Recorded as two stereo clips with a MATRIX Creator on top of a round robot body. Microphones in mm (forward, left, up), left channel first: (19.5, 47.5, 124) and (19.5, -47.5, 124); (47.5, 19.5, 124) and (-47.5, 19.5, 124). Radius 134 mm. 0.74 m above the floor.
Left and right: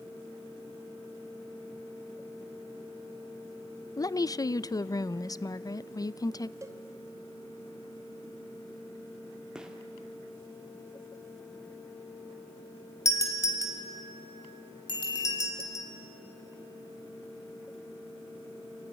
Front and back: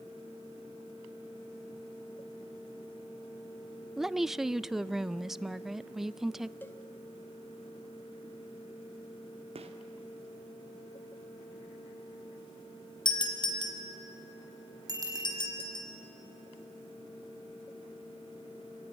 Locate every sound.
4.0 s a woman speaking: 95° left, 0.5 m
6.6 s a cowbell: 55° right, 1.1 m
9.6 s a gunshot: 175° right, 1.3 m
13.1 s a doorbell: 35° left, 2 m
14.9 s a bicycle bell: 130° left, 4.5 m